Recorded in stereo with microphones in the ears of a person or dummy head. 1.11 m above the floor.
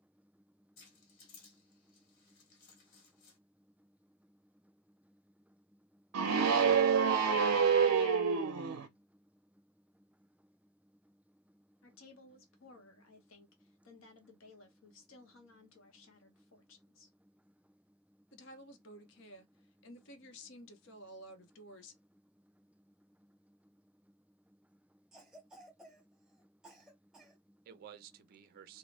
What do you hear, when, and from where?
0.8 s keys jangling: 75° left (ahead or behind), 1.4 m
6.1 s a scream: 70° right (ahead or behind), 0.5 m
11.8 s a woman speaking: 75° left (ahead or behind), 1.0 m
18.3 s a woman speaking: 50° left (ahead or behind), 0.8 m
25.1 s a cough: 5° left (ahead or behind), 1.1 m
27.6 s a man speaking: 60° right (ahead or behind), 0.5 m